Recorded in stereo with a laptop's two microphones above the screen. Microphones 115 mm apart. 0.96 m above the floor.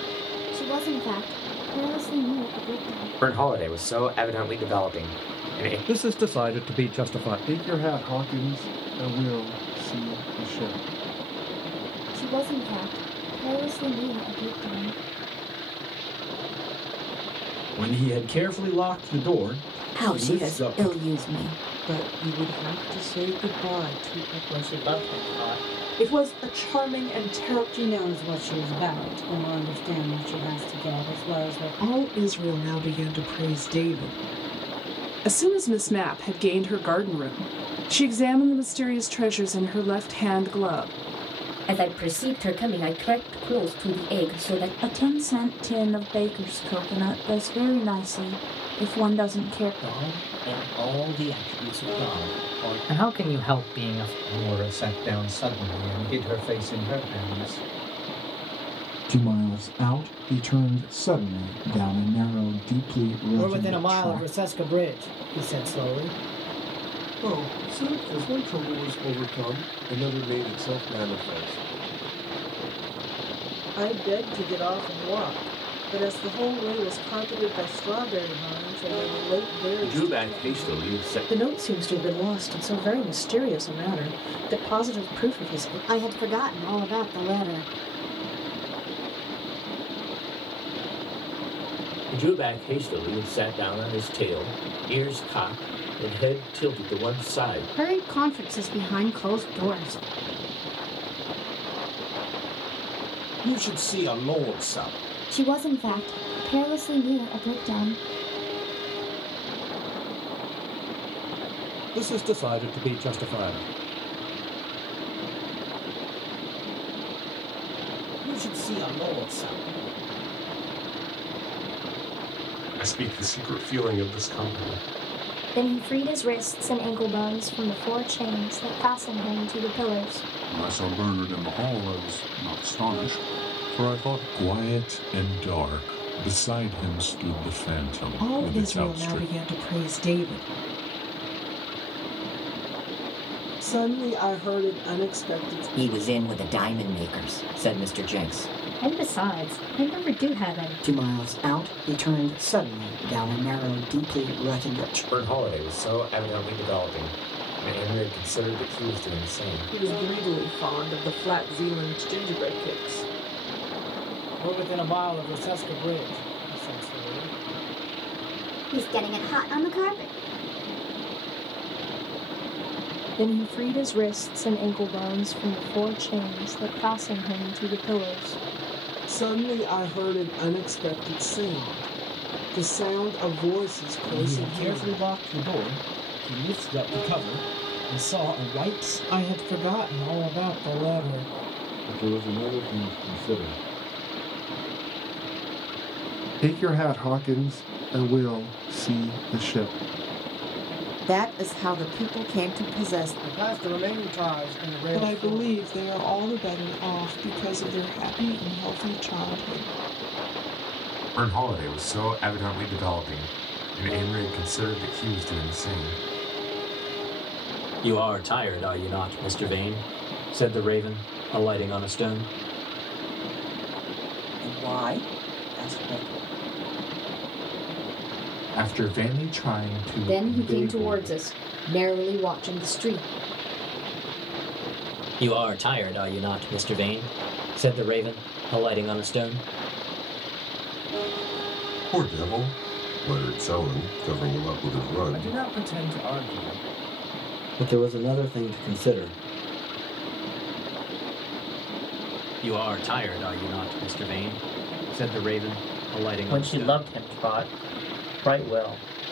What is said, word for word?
She was, in fact, perilously near a breakdown. Burnt Holiday was so evidently developing. And it... This is decided to be justified. Take your hat, Hawkins, and we'll see the ship. She was, in fact, perilously near a breakdown. When he had carefully locked the door, how she has ill-used me. But you would have to say goodbye to her when she loved him. It was a charming and terrible... She knows what she is about and will understand what she has to get, as well as that... All Israel now began to praise David. As soon as Miss Mapp had gained her garden room, she examined the mysterious treasures in her left-hand glove. As I perceived her coming, I crept close to the egg so that... A ten-cent tin of baker's coconut does very nicely if one doesn't care. God and all the attributes of God. And how can you help being a... Laura sat down suddenly and hid her face in her hands. Two miles out, he turned suddenly down a narrow, deeply rutted We're within a mile track. of Reseska Bridge, he said slowly. Oh, so as one trouble was overcome, another made itself manifest. I begged to get off and walk, but as the whole way was carpeted by strawberry vines and there were late berries... He drew back hastily and said... The note seems to have been lost in so very mysterious a manner that positive proof of his... I had forgotten all about the letter. He drew back hastily and sat down on his tail, ears cocked, and head tilted to one side. Hurried conferences behind closed doors. You should see a lord, son. She was, in fact, perilously near a breakdown. This is decided to be justified. You should see a lord, son. I speak the secret feeling of this company. Then he freed his wrists and ankle bones from the four chains that fastened him to the pillars. When I saw Bernard in the hall, I was not astonished, for I thought... Quiet and dark, beside him stood the phantom. All Israel now began to praise David. Suddenly I heard an unexpected... He was in with the diamond makers, said Mister Jenks. And besides, I never do have any. Two miles out, he turned suddenly down a narrow, deeply rutted ditch. Burnt Holiday was so evidently developing, and Henry had considered that he was doing the same. He was greedily fond of the flat Zealand gingerbread cakes. We're within a mile of Reseska Bridge, he said slowly. He's getting it hot on the carpet. Then he freed his wrists and ankle bones from the four chains that fastened him to the pillars. Suddenly I heard an unexpected sound. The sound of voices close at hand. He carefully locked the door. He lifted up the cover and saw a white... I had forgotten all about the letter. But there was another thing to consider. Take your hat, Hawkins, and we'll see the ship. That is how the people came to possess them. Pass the remaining ties in the rail. But I believe they are all the better off because of their happy and healthy childhood. Burnt Holiday was so evidently developing, and Amory had considered that he was doing the same. You are tired, are you not, Mister Vane? Said the raven, alighting on a stone. And why? asked Edward. After vainly trying to... Then he came towards us, narrowly watching the street. You are tired, are you not, Mister Vane? Said the raven, alighting on a stone. Poor devil, muttered Selwyn, covering him up with his rug. I do not pretend to argue. But there was another thing to consider. You are tired, are you not, Mister Vane? Said the raven, alighting on a stone. When she loved him, Trot. Right well.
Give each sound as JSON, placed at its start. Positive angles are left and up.
{"t": 0.5, "sound": "a woman speaking", "side_deg": 40, "distance_m": 0.8}
{"t": 3.2, "sound": "a man speaking", "side_deg": 10, "distance_m": 0.6}
{"t": 5.9, "sound": "a man speaking", "side_deg": -10, "distance_m": 0.5}
{"t": 7.5, "sound": "a man speaking", "side_deg": 5, "distance_m": 0.9}
{"t": 12.1, "sound": "a woman speaking", "side_deg": -60, "distance_m": 1.1}
{"t": 17.8, "sound": "a man speaking", "side_deg": 15, "distance_m": 1.3}
{"t": 19.9, "sound": "a woman speaking", "side_deg": 5, "distance_m": 1.2}
{"t": 21.9, "sound": "a woman speaking", "side_deg": -25, "distance_m": 0.8}
{"t": 24.5, "sound": "a man speaking", "side_deg": -50, "distance_m": 1.2}
{"t": 26.0, "sound": "a woman speaking", "side_deg": 30, "distance_m": 0.6}
{"t": 27.7, "sound": "a woman speaking", "side_deg": 55, "distance_m": 0.9}
{"t": 31.8, "sound": "a woman speaking", "side_deg": 0, "distance_m": 1.7}
{"t": 35.2, "sound": "a woman speaking", "side_deg": 0, "distance_m": 0.9}
{"t": 41.7, "sound": "a woman speaking", "side_deg": -20, "distance_m": 0.9}
{"t": 44.8, "sound": "a woman speaking", "side_deg": -20, "distance_m": 1.0}
{"t": 49.8, "sound": "a man speaking", "side_deg": 60, "distance_m": 1.0}
{"t": 52.9, "sound": "a man speaking", "side_deg": 10, "distance_m": 0.7}
{"t": 54.3, "sound": "a man speaking", "side_deg": -5, "distance_m": 1.6}
{"t": 59.1, "sound": "a man speaking", "side_deg": 45, "distance_m": 0.7}
{"t": 63.4, "sound": "a man speaking", "side_deg": -65, "distance_m": 0.7}
{"t": 67.2, "sound": "a man speaking", "side_deg": -40, "distance_m": 1.1}
{"t": 73.8, "sound": "a woman speaking", "side_deg": -20, "distance_m": 0.6}
{"t": 79.8, "sound": "a man speaking", "side_deg": 0, "distance_m": 1.7}
{"t": 81.3, "sound": "a woman speaking", "side_deg": 5, "distance_m": 1.2}
{"t": 85.9, "sound": "a woman speaking", "side_deg": -35, "distance_m": 0.7}
{"t": 92.1, "sound": "a man speaking", "side_deg": 50, "distance_m": 1.1}
{"t": 97.8, "sound": "a woman speaking", "side_deg": 10, "distance_m": 0.9}
{"t": 103.4, "sound": "a man speaking", "side_deg": 50, "distance_m": 0.8}
{"t": 105.3, "sound": "a woman speaking", "side_deg": 55, "distance_m": 0.8}
{"t": 112.0, "sound": "a man speaking", "side_deg": -55, "distance_m": 0.5}
{"t": 118.2, "sound": "a man speaking", "side_deg": -50, "distance_m": 1.3}
{"t": 122.8, "sound": "a man speaking", "side_deg": -10, "distance_m": 1.8}
{"t": 125.5, "sound": "a woman speaking", "side_deg": 20, "distance_m": 1.1}
{"t": 130.5, "sound": "a man speaking", "side_deg": -40, "distance_m": 0.5}
{"t": 134.3, "sound": "a man speaking", "side_deg": 70, "distance_m": 0.6}
{"t": 138.2, "sound": "a woman speaking", "side_deg": 5, "distance_m": 0.9}
{"t": 143.6, "sound": "a woman speaking", "side_deg": 60, "distance_m": 1.3}
{"t": 145.8, "sound": "a man speaking", "side_deg": 65, "distance_m": 0.9}
{"t": 148.8, "sound": "a woman speaking", "side_deg": 10, "distance_m": 0.7}
{"t": 150.8, "sound": "a man speaking", "side_deg": -10, "distance_m": 1.4}
{"t": 155.1, "sound": "a man speaking", "side_deg": 65, "distance_m": 1.1}
{"t": 159.7, "sound": "a woman speaking", "side_deg": 40, "distance_m": 0.6}
{"t": 164.4, "sound": "a man speaking", "side_deg": 60, "distance_m": 0.7}
{"t": 168.7, "sound": "a woman speaking", "side_deg": 25, "distance_m": 0.7}
{"t": 173.2, "sound": "a woman speaking", "side_deg": 30, "distance_m": 0.5}
{"t": 179.1, "sound": "a woman speaking", "side_deg": 60, "distance_m": 0.8}
{"t": 184.0, "sound": "a man speaking", "side_deg": -70, "distance_m": 0.7}
{"t": 189.1, "sound": "a woman speaking", "side_deg": -60, "distance_m": 0.7}
{"t": 191.9, "sound": "a man speaking", "side_deg": 15, "distance_m": 0.9}
{"t": 196.4, "sound": "a man speaking", "side_deg": 0, "distance_m": 0.8}
{"t": 201.1, "sound": "a woman speaking", "side_deg": -20, "distance_m": 0.7}
{"t": 203.2, "sound": "a man speaking", "side_deg": -45, "distance_m": 1.0}
{"t": 204.9, "sound": "a woman speaking", "side_deg": 65, "distance_m": 0.5}
{"t": 211.2, "sound": "a man speaking", "side_deg": -5, "distance_m": 1.9}
{"t": 217.8, "sound": "a man speaking", "side_deg": 40, "distance_m": 1.0}
{"t": 224.4, "sound": "a woman speaking", "side_deg": -15, "distance_m": 1.4}
{"t": 228.6, "sound": "a man speaking", "side_deg": 35, "distance_m": 1.4}
{"t": 230.1, "sound": "a woman speaking", "side_deg": -20, "distance_m": 0.5}
{"t": 235.2, "sound": "a man speaking", "side_deg": -60, "distance_m": 0.6}
{"t": 241.9, "sound": "a man speaking", "side_deg": 20, "distance_m": 1.1}
{"t": 245.1, "sound": "a man speaking", "side_deg": -5, "distance_m": 1.6}
{"t": 247.6, "sound": "a man speaking", "side_deg": -50, "distance_m": 0.8}
{"t": 252.4, "sound": "a man speaking", "side_deg": 10, "distance_m": 1.0}
{"t": 256.3, "sound": "a man speaking", "side_deg": 45, "distance_m": 0.8}